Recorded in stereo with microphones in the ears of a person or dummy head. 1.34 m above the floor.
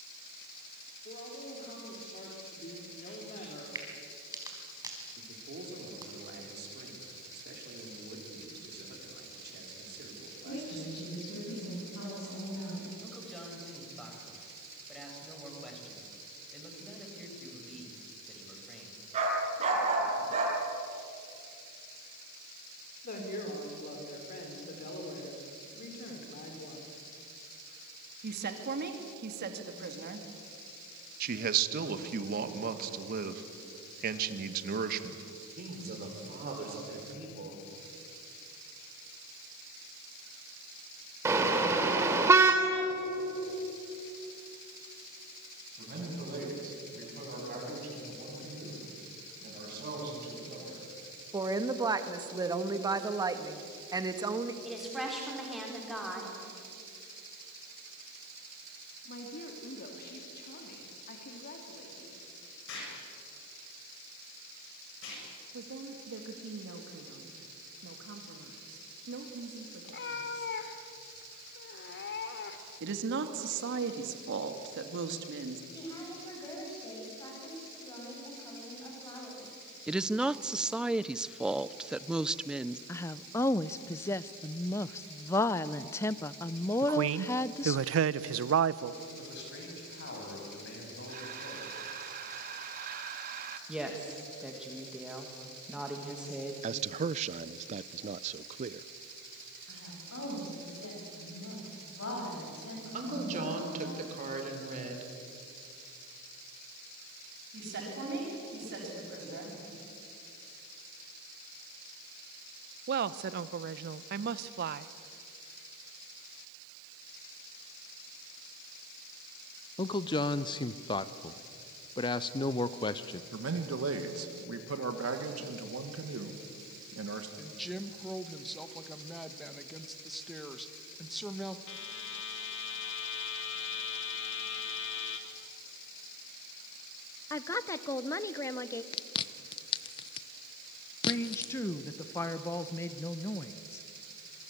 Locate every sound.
1.1 s a man speaking: 45° left (ahead or behind), 4 m
3.8 s a crack: 15° right (ahead or behind), 3.5 m
5.2 s a man speaking: 50° right (ahead or behind), 4.5 m
10.4 s a woman speaking: 80° left, 10 m
13.0 s a man speaking: 5° left (ahead or behind), 6 m
19.1 s a dog barking: 35° right (ahead or behind), 5.5 m
23.0 s a woman speaking: 50° left (ahead or behind), 4.5 m
28.2 s a woman speaking: 50° right (ahead or behind), 2.5 m
31.2 s a man speaking: 55° right (ahead or behind), 1.8 m
35.6 s a man speaking: 45° right (ahead or behind), 5.5 m
41.2 s a car horn: 10° right (ahead or behind), 2.5 m
45.8 s a man speaking: 50° right (ahead or behind), 9.5 m
51.3 s a woman speaking: 20° right (ahead or behind), 1.5 m
54.6 s a woman speaking: centre (ahead or behind), 5 m
59.0 s a woman speaking: 55° left (ahead or behind), 3 m
62.7 s an explosion: 75° left (ahead or behind), 7 m
65.5 s a woman speaking: 75° right (ahead or behind), 2.5 m
69.8 s a cat meowing: 65° left (ahead or behind), 2.5 m
72.8 s a woman speaking: 65° right (ahead or behind), 2 m
75.7 s a woman speaking: 25° left (ahead or behind), 7.5 m
79.9 s a woman speaking: 5° right (ahead or behind), 0.6 m
82.9 s a woman speaking: 15° left (ahead or behind), 0.6 m
86.8 s a man speaking: 75° right (ahead or behind), 0.7 m
89.2 s a man speaking: 65° left (ahead or behind), 7 m
91.1 s breathing: 50° right (ahead or behind), 1.7 m
93.7 s a woman speaking: centre (ahead or behind), 2 m
96.6 s a man speaking: 40° right (ahead or behind), 0.7 m
99.7 s a woman speaking: 90° left, 8 m
102.9 s a woman speaking: 45° right (ahead or behind), 4 m
107.5 s a woman speaking: 65° right (ahead or behind), 6.5 m
112.9 s a woman speaking: 55° right (ahead or behind), 0.8 m
119.8 s a man speaking: 20° left (ahead or behind), 0.6 m
123.3 s a man speaking: 75° right (ahead or behind), 1.8 m
127.4 s a woman speaking: centre (ahead or behind), 1.2 m
131.7 s a buzzer: 75° left (ahead or behind), 2.5 m
137.3 s a woman speaking: 15° left (ahead or behind), 0.9 m
138.9 s chewing: 30° left (ahead or behind), 0.7 m
141.1 s a man speaking: 15° left (ahead or behind), 0.9 m